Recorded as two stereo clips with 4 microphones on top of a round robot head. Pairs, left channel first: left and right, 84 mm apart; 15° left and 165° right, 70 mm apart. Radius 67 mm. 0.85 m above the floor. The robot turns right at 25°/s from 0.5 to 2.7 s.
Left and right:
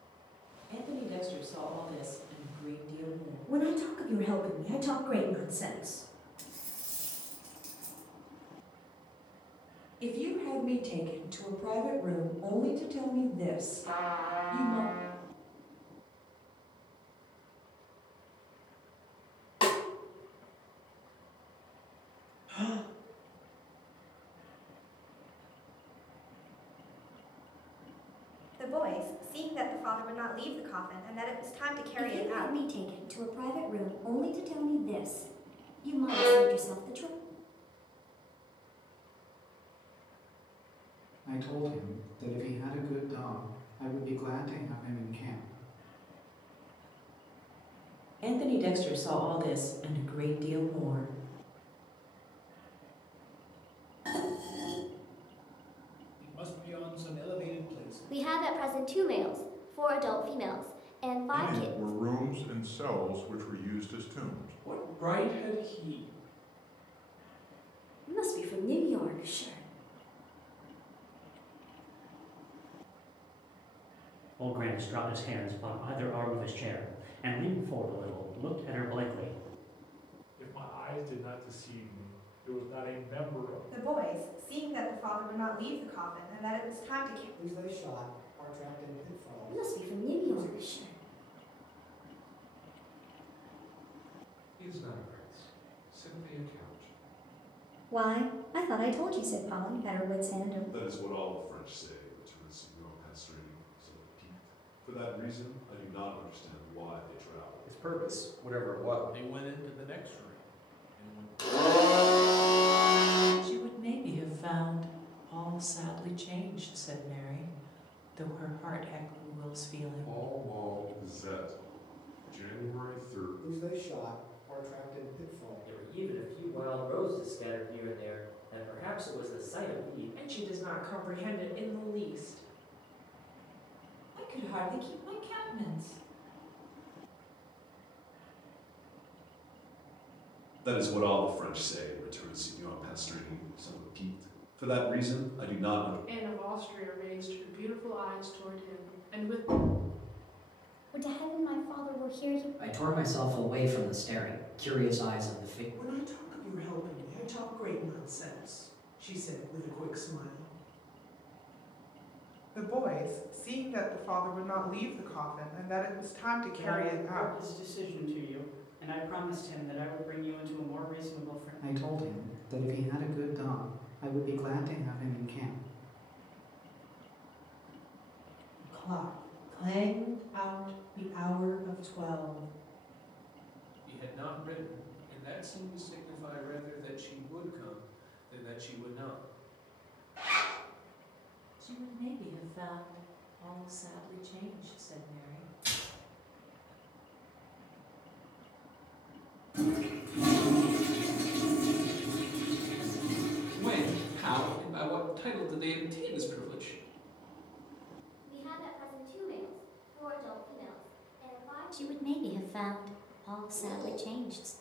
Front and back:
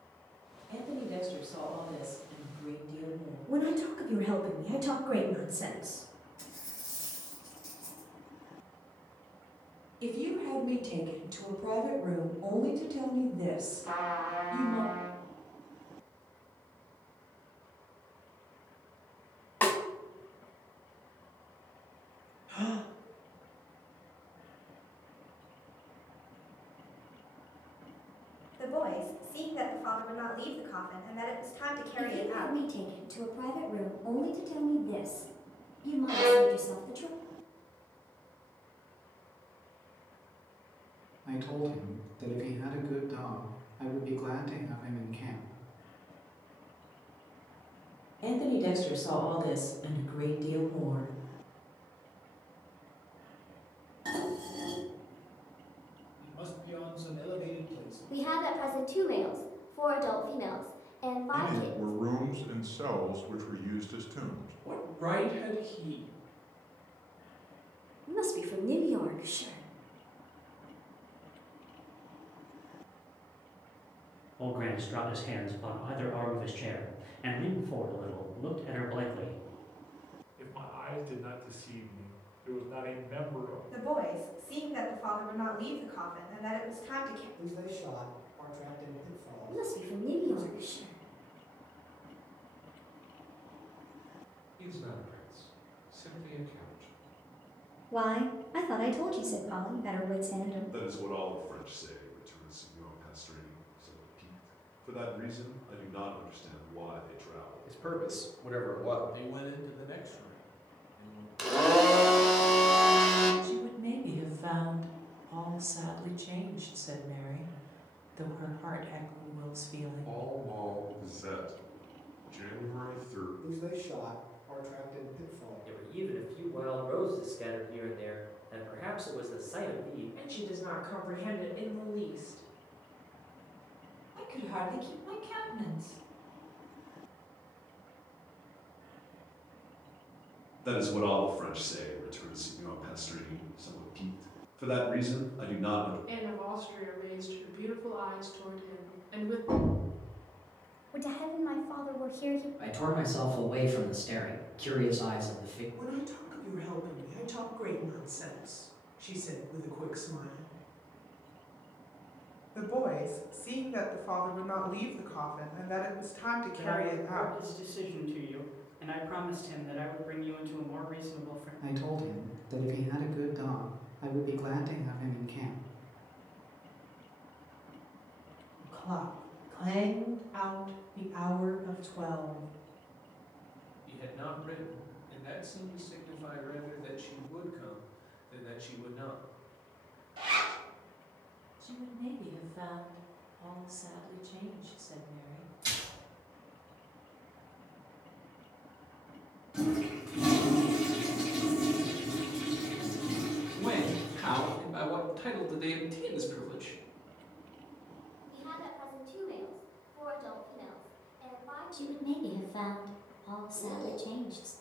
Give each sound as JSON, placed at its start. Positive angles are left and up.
{"t": 0.7, "sound": "a woman speaking", "azimuth_deg": -115, "distance_m": 1.7}
{"t": 3.5, "sound": "a woman speaking", "azimuth_deg": -165, "distance_m": 1.8}
{"t": 6.4, "sound": "a dropped coin", "azimuth_deg": -100, "distance_m": 0.7}
{"t": 10.0, "sound": "a woman speaking", "azimuth_deg": -165, "distance_m": 1.3}
{"t": 13.8, "sound": "a trumpet", "azimuth_deg": -85, "distance_m": 1.1}
{"t": 19.6, "sound": "a snare drum", "azimuth_deg": 80, "distance_m": 0.7}
{"t": 22.5, "sound": "a gasp", "azimuth_deg": -95, "distance_m": 1.6}
{"t": 28.6, "sound": "a woman speaking", "azimuth_deg": -10, "distance_m": 1.0}
{"t": 32.0, "sound": "a woman speaking", "azimuth_deg": -15, "distance_m": 1.4}
{"t": 36.1, "sound": "a violin", "azimuth_deg": 165, "distance_m": 0.7}
{"t": 41.2, "sound": "a man speaking", "azimuth_deg": 130, "distance_m": 1.9}
{"t": 48.2, "sound": "a woman speaking", "azimuth_deg": -20, "distance_m": 1.2}
{"t": 54.0, "sound": "dishes clattering", "azimuth_deg": -165, "distance_m": 1.0}
{"t": 56.2, "sound": "a man speaking", "azimuth_deg": 15, "distance_m": 0.7}
{"t": 58.1, "sound": "a woman speaking", "azimuth_deg": -5, "distance_m": 0.7}
{"t": 61.3, "sound": "a man speaking", "azimuth_deg": -145, "distance_m": 0.6}
{"t": 64.7, "sound": "a woman speaking", "azimuth_deg": 140, "distance_m": 1.9}
{"t": 68.1, "sound": "a woman speaking", "azimuth_deg": 150, "distance_m": 0.7}
{"t": 74.4, "sound": "a man speaking", "azimuth_deg": -60, "distance_m": 0.6}
{"t": 80.4, "sound": "a man speaking", "azimuth_deg": 135, "distance_m": 1.2}
{"t": 83.7, "sound": "a woman speaking", "azimuth_deg": -70, "distance_m": 1.5}
{"t": 87.4, "sound": "a man speaking", "azimuth_deg": -155, "distance_m": 1.4}
{"t": 89.5, "sound": "a woman speaking", "azimuth_deg": -125, "distance_m": 0.6}
{"t": 94.6, "sound": "a man speaking", "azimuth_deg": 150, "distance_m": 1.8}
{"t": 97.9, "sound": "a woman speaking", "azimuth_deg": -85, "distance_m": 1.2}
{"t": 100.7, "sound": "a man speaking", "azimuth_deg": 120, "distance_m": 0.7}
{"t": 107.7, "sound": "a man speaking", "azimuth_deg": -80, "distance_m": 0.8}
{"t": 109.1, "sound": "a man speaking", "azimuth_deg": 25, "distance_m": 0.8}
{"t": 111.4, "sound": "a blender", "azimuth_deg": 105, "distance_m": 0.8}
{"t": 113.4, "sound": "a woman speaking", "azimuth_deg": 180, "distance_m": 0.8}
{"t": 120.0, "sound": "a man speaking", "azimuth_deg": 130, "distance_m": 1.8}
{"t": 123.4, "sound": "a man speaking", "azimuth_deg": 150, "distance_m": 1.1}
{"t": 125.7, "sound": "a man speaking", "azimuth_deg": 110, "distance_m": 0.8}
{"t": 130.2, "sound": "a woman speaking", "azimuth_deg": -40, "distance_m": 1.3}
{"t": 134.2, "sound": "a woman speaking", "azimuth_deg": -85, "distance_m": 1.8}
{"t": 140.7, "sound": "a man speaking", "azimuth_deg": -70, "distance_m": 1.0}
{"t": 146.1, "sound": "a woman speaking", "azimuth_deg": -155, "distance_m": 1.2}
{"t": 149.5, "sound": "a thud", "azimuth_deg": -125, "distance_m": 0.9}
{"t": 150.9, "sound": "a woman speaking", "azimuth_deg": 65, "distance_m": 0.6}
{"t": 152.6, "sound": "a man speaking", "azimuth_deg": -55, "distance_m": 1.4}
{"t": 155.7, "sound": "a woman speaking", "azimuth_deg": 145, "distance_m": 1.9}
{"t": 162.6, "sound": "a woman speaking", "azimuth_deg": 35, "distance_m": 0.9}
{"t": 166.6, "sound": "a man speaking", "azimuth_deg": 130, "distance_m": 0.9}
{"t": 171.6, "sound": "a man speaking", "azimuth_deg": -145, "distance_m": 0.7}
{"t": 178.6, "sound": "a woman speaking", "azimuth_deg": 135, "distance_m": 1.6}
{"t": 183.9, "sound": "a man speaking", "azimuth_deg": -60, "distance_m": 1.0}
{"t": 190.2, "sound": "a zipper", "azimuth_deg": -160, "distance_m": 0.7}
{"t": 191.6, "sound": "a woman speaking", "azimuth_deg": -130, "distance_m": 0.8}
{"t": 195.6, "sound": "a splash", "azimuth_deg": -160, "distance_m": 1.6}
{"t": 199.5, "sound": "a toilet flushing", "azimuth_deg": -100, "distance_m": 0.8}
{"t": 203.6, "sound": "a man speaking", "azimuth_deg": -70, "distance_m": 0.9}
{"t": 208.3, "sound": "a woman speaking", "azimuth_deg": 150, "distance_m": 1.8}
{"t": 211.7, "sound": "a woman speaking", "azimuth_deg": 5, "distance_m": 0.8}
{"t": 213.5, "sound": "a man speaking", "azimuth_deg": -90, "distance_m": 1.2}